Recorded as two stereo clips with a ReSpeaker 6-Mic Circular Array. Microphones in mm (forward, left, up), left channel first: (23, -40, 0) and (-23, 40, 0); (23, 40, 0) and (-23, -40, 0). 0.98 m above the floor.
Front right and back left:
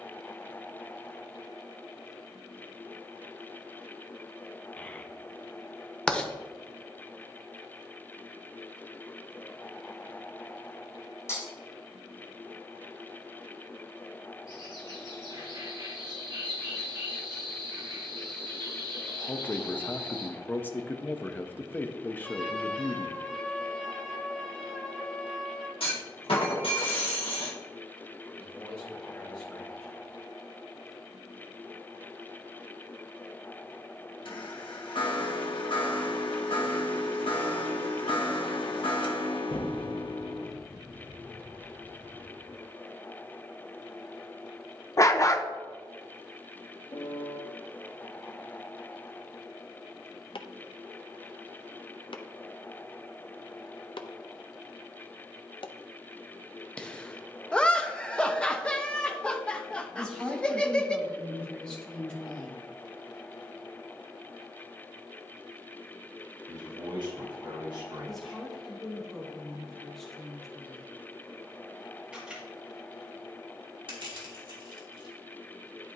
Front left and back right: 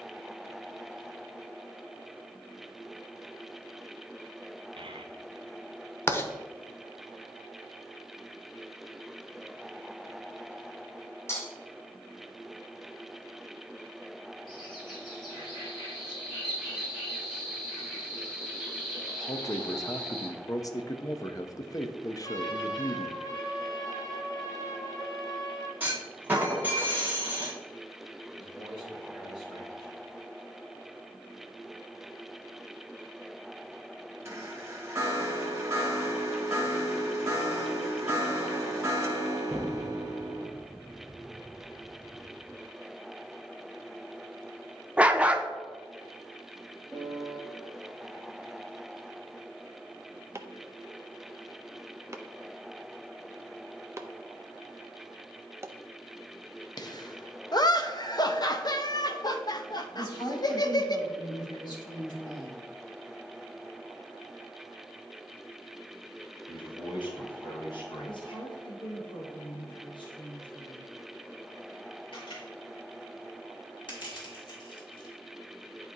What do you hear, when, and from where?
4.8 s a child speaking: 130° right, 0.7 m
6.1 s writing: 15° left, 0.7 m
11.3 s breaking glass: straight ahead, 2.5 m
14.5 s a bird: 95° left, 3 m
19.3 s a man speaking: 10° left, 0.6 m
22.2 s a trumpet: 20° left, 1.7 m
25.8 s a clunk: 50° right, 1.9 m
28.3 s a man speaking: 20° left, 2.5 m
34.2 s a chime: 65° right, 1.4 m
39.5 s an explosion: 25° right, 0.9 m
45.0 s a dog barking: 55° right, 0.5 m
46.9 s a piano: 25° right, 2 m
50.4 s chopping: 65° right, 0.6 m
56.8 s laughter: 20° left, 0.8 m
60.0 s a woman speaking: 20° left, 2 m
66.5 s a man speaking: 85° left, 1.4 m
68.1 s a woman speaking: 25° left, 1.1 m
72.1 s a camera shutter: 40° left, 2.5 m
73.9 s crushing: 95° left, 2 m